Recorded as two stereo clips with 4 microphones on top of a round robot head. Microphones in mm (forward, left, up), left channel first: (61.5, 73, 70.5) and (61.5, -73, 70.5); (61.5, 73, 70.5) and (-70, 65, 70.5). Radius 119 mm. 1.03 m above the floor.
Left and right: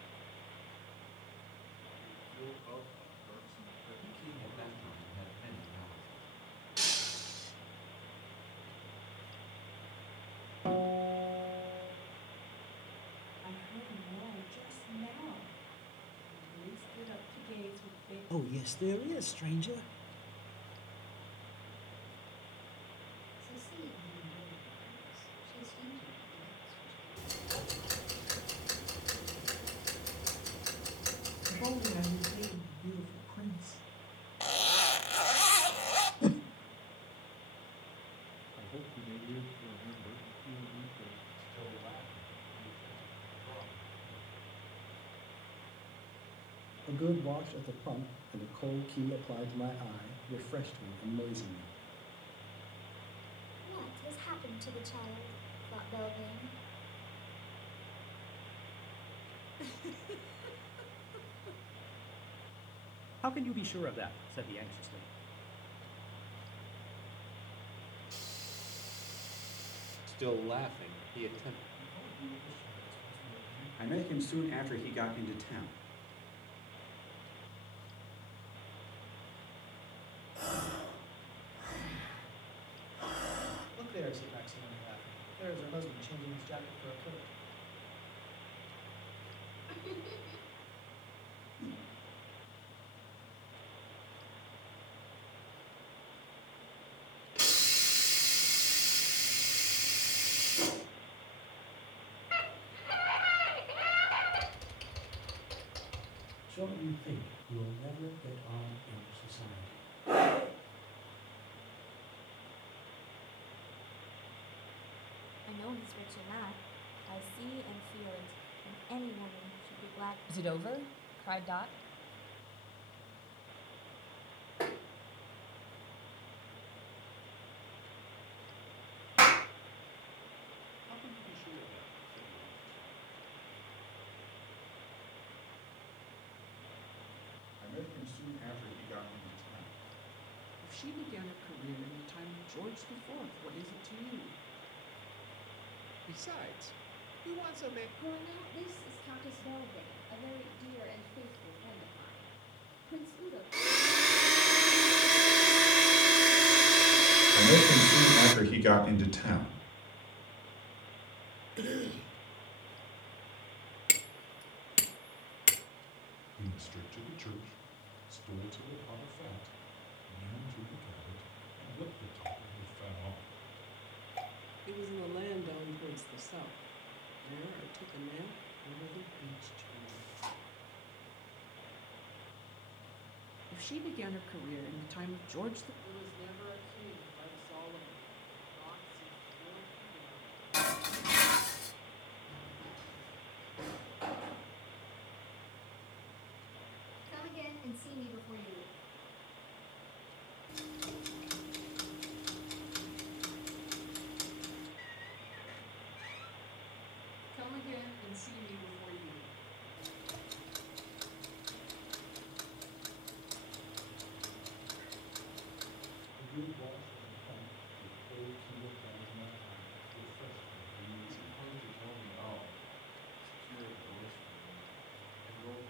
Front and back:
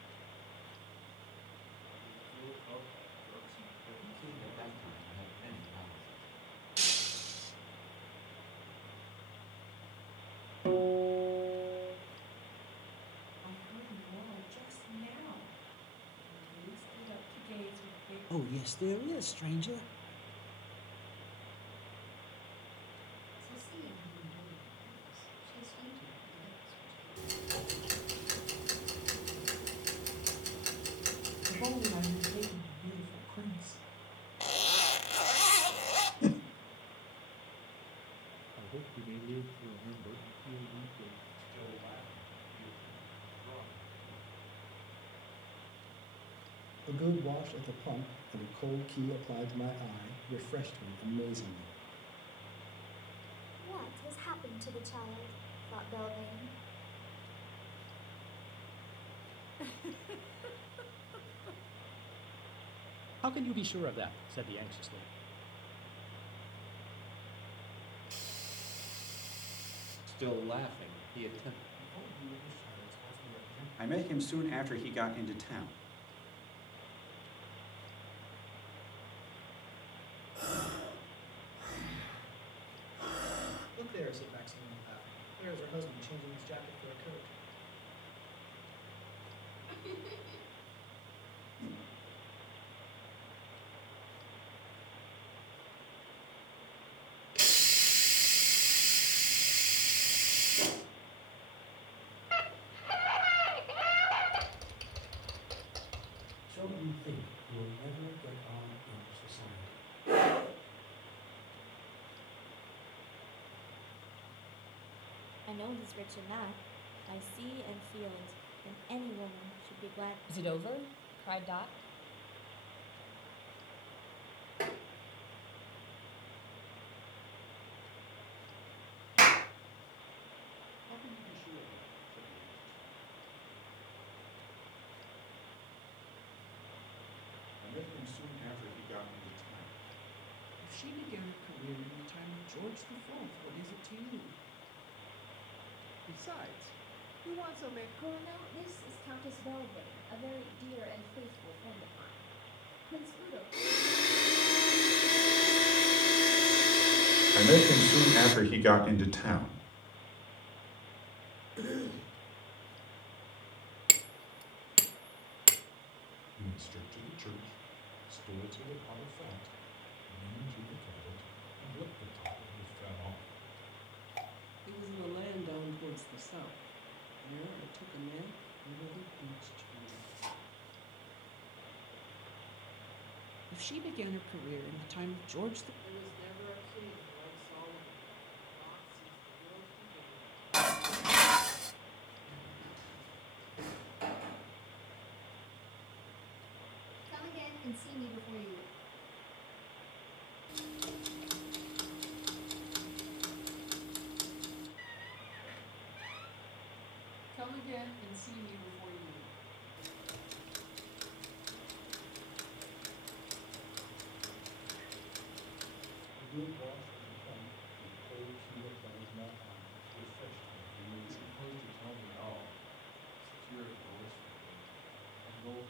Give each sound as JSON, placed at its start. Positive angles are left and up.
{"t": 2.0, "sound": "a man speaking", "azimuth_deg": 135, "distance_m": 8.0}
{"t": 4.0, "sound": "a man speaking", "azimuth_deg": 120, "distance_m": 5.5}
{"t": 6.8, "sound": "breaking glass", "azimuth_deg": 180, "distance_m": 0.8}
{"t": 10.7, "sound": "a guitar", "azimuth_deg": -150, "distance_m": 2.5}
{"t": 13.4, "sound": "a woman speaking", "azimuth_deg": 145, "distance_m": 6.5}
{"t": 18.3, "sound": "a man speaking", "azimuth_deg": 50, "distance_m": 0.7}
{"t": 23.4, "sound": "a woman speaking", "azimuth_deg": 165, "distance_m": 7.0}
{"t": 27.2, "sound": "ticking", "azimuth_deg": 155, "distance_m": 4.0}
{"t": 31.5, "sound": "a woman speaking", "azimuth_deg": 130, "distance_m": 2.5}
{"t": 34.4, "sound": "a zipper", "azimuth_deg": 45, "distance_m": 1.0}
{"t": 36.2, "sound": "a whoosh", "azimuth_deg": 30, "distance_m": 0.5}
{"t": 38.6, "sound": "a man speaking", "azimuth_deg": 165, "distance_m": 0.9}
{"t": 41.4, "sound": "a man speaking", "azimuth_deg": 165, "distance_m": 8.0}
{"t": 46.9, "sound": "a man speaking", "azimuth_deg": -170, "distance_m": 1.6}
{"t": 53.6, "sound": "a woman speaking", "azimuth_deg": 75, "distance_m": 2.0}
{"t": 59.6, "sound": "a giggle", "azimuth_deg": 80, "distance_m": 0.8}
{"t": 63.2, "sound": "a man speaking", "azimuth_deg": 155, "distance_m": 0.6}
{"t": 68.1, "sound": "a hiss", "azimuth_deg": 160, "distance_m": 2.5}
{"t": 70.1, "sound": "a man speaking", "azimuth_deg": -135, "distance_m": 1.4}
{"t": 71.8, "sound": "a man speaking", "azimuth_deg": 115, "distance_m": 5.5}
{"t": 73.8, "sound": "a man speaking", "azimuth_deg": 95, "distance_m": 2.0}
{"t": 80.3, "sound": "a gasp", "azimuth_deg": 130, "distance_m": 6.5}
{"t": 83.8, "sound": "a man speaking", "azimuth_deg": 180, "distance_m": 3.0}
{"t": 89.7, "sound": "laughter", "azimuth_deg": 140, "distance_m": 7.5}
{"t": 91.6, "sound": "a whoosh", "azimuth_deg": 160, "distance_m": 6.0}
{"t": 97.3, "sound": "a hiss", "azimuth_deg": 170, "distance_m": 1.7}
{"t": 102.3, "sound": "a scream", "azimuth_deg": 90, "distance_m": 4.0}
{"t": 104.3, "sound": "typing on a keyboard", "azimuth_deg": 125, "distance_m": 2.5}
{"t": 106.5, "sound": "a man speaking", "azimuth_deg": 125, "distance_m": 4.5}
{"t": 110.1, "sound": "a scream", "azimuth_deg": 180, "distance_m": 3.0}
{"t": 115.5, "sound": "a woman speaking", "azimuth_deg": 145, "distance_m": 1.5}
{"t": 120.3, "sound": "a woman speaking", "azimuth_deg": 40, "distance_m": 1.1}
{"t": 124.6, "sound": "tapping", "azimuth_deg": 170, "distance_m": 3.5}
{"t": 129.2, "sound": "a clap", "azimuth_deg": -170, "distance_m": 1.6}
{"t": 130.9, "sound": "a man speaking", "azimuth_deg": -155, "distance_m": 2.0}
{"t": 137.6, "sound": "a man speaking", "azimuth_deg": 140, "distance_m": 3.5}
{"t": 140.6, "sound": "a woman speaking", "azimuth_deg": 180, "distance_m": 1.8}
{"t": 146.1, "sound": "a woman speaking", "azimuth_deg": -105, "distance_m": 0.9}
{"t": 148.0, "sound": "a woman speaking", "azimuth_deg": 110, "distance_m": 2.5}
{"t": 153.5, "sound": "a blender", "azimuth_deg": -5, "distance_m": 0.7}
{"t": 157.3, "sound": "a man speaking", "azimuth_deg": 80, "distance_m": 3.5}
{"t": 161.6, "sound": "a cough", "azimuth_deg": -105, "distance_m": 1.1}
{"t": 163.9, "sound": "hammering", "azimuth_deg": 130, "distance_m": 1.1}
{"t": 166.4, "sound": "a man speaking", "azimuth_deg": 130, "distance_m": 3.5}
{"t": 172.2, "sound": "a pop", "azimuth_deg": 150, "distance_m": 1.8}
{"t": 174.7, "sound": "a woman speaking", "azimuth_deg": -135, "distance_m": 1.5}
{"t": 179.9, "sound": "chewing", "azimuth_deg": 160, "distance_m": 7.0}
{"t": 183.5, "sound": "a woman speaking", "azimuth_deg": 165, "distance_m": 1.1}
{"t": 185.8, "sound": "a woman speaking", "azimuth_deg": 175, "distance_m": 3.5}
{"t": 190.5, "sound": "dishes clattering", "azimuth_deg": 95, "distance_m": 0.9}
{"t": 192.3, "sound": "a drawer", "azimuth_deg": 180, "distance_m": 1.8}
{"t": 197.1, "sound": "a woman speaking", "azimuth_deg": 145, "distance_m": 7.5}
{"t": 200.5, "sound": "ticking", "azimuth_deg": 130, "distance_m": 1.8}
{"t": 204.8, "sound": "a squeak", "azimuth_deg": 100, "distance_m": 1.5}
{"t": 207.3, "sound": "a woman speaking", "azimuth_deg": 125, "distance_m": 5.5}
{"t": 209.8, "sound": "ticking", "azimuth_deg": -160, "distance_m": 1.1}
{"t": 216.2, "sound": "a man speaking", "azimuth_deg": 115, "distance_m": 4.0}
{"t": 221.1, "sound": "a man speaking", "azimuth_deg": 125, "distance_m": 6.5}